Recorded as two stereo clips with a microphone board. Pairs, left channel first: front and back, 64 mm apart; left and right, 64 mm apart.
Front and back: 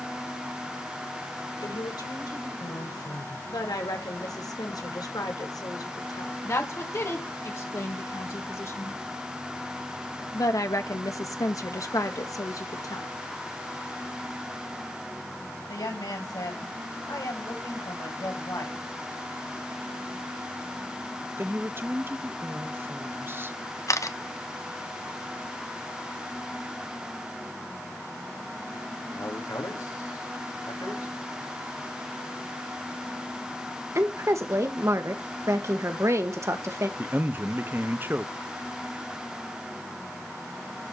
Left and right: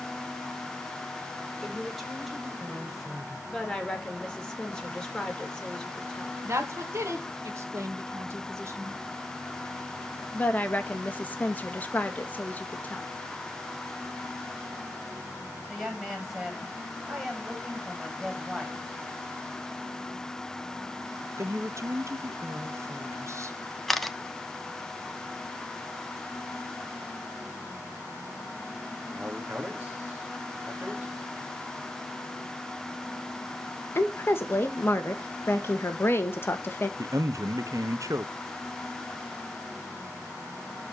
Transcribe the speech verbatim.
We returned to the third floor. But I reckon Missus Spencer described it so you could tell. That's what did it, explained the county physician. But I reckon Missus Spencer described it so as you could tell. The young man said, I am looking for my dead wife. Then he returned to the Air Force. Are we comics? And presently, Margaret, racking her brain to talk to Fanny. The engine became choked.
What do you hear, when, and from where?
1.6 s a woman speaking: straight ahead, 7 m
3.5 s a woman speaking: 10° left, 3.5 m
6.5 s a woman speaking: 45° right, 2 m
10.3 s a woman speaking: 25° left, 1.7 m
15.7 s a woman speaking: 5° right, 7 m
21.4 s a woman speaking: 130° right, 1.3 m
23.9 s a camera shutter: 5° left, 0.9 m
29.1 s a man speaking: 25° right, 3 m
34.0 s a woman speaking: 140° left, 1.8 m
37.0 s a man speaking: 120° right, 0.7 m